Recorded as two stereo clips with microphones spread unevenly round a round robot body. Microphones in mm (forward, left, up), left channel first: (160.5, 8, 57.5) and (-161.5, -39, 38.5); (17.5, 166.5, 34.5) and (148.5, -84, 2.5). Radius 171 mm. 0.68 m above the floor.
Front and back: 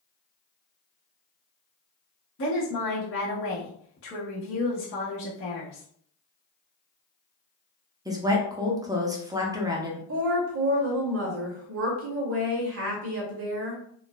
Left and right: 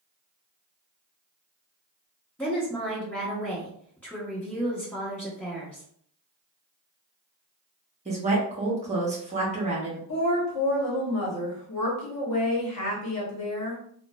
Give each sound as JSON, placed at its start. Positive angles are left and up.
{"t": 2.4, "sound": "a woman speaking", "azimuth_deg": 25, "distance_m": 0.8}
{"t": 8.1, "sound": "a woman speaking", "azimuth_deg": -105, "distance_m": 0.8}
{"t": 10.1, "sound": "a woman speaking", "azimuth_deg": 150, "distance_m": 0.9}